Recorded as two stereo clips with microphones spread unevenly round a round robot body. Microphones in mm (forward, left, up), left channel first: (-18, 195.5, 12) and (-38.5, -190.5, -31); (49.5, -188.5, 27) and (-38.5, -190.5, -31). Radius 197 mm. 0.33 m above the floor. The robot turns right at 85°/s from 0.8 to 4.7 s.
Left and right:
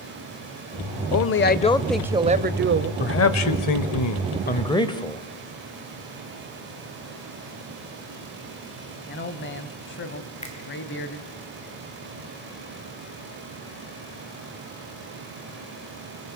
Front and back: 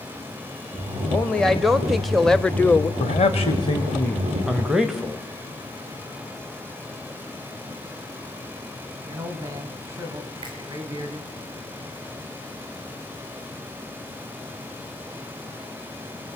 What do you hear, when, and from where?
1.1 s a woman speaking: 115° left, 0.9 m; by 2.9 s 95° right, 0.9 m
3.0 s a man speaking: 25° left, 1.6 m; by 5.2 s 170° left, 1.6 m
9.1 s a man speaking: 150° left, 2 m
10.4 s a finger snap: 160° left, 4 m